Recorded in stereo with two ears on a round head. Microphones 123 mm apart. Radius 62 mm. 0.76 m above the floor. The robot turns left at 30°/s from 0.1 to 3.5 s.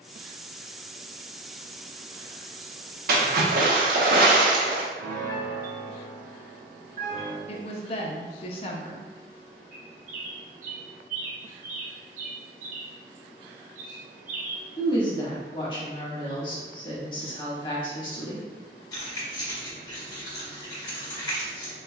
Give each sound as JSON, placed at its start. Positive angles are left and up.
{"t": 3.1, "sound": "a splash", "side_deg": -70, "distance_m": 0.9}
{"t": 5.0, "sound": "a piano", "side_deg": -60, "distance_m": 1.0}
{"t": 7.5, "sound": "a woman speaking", "side_deg": 40, "distance_m": 0.6}
{"t": 9.7, "sound": "a bird", "side_deg": -60, "distance_m": 0.8}
{"t": 14.8, "sound": "a woman speaking", "side_deg": 35, "distance_m": 1.2}
{"t": 18.9, "sound": "keys jangling", "side_deg": 30, "distance_m": 1.0}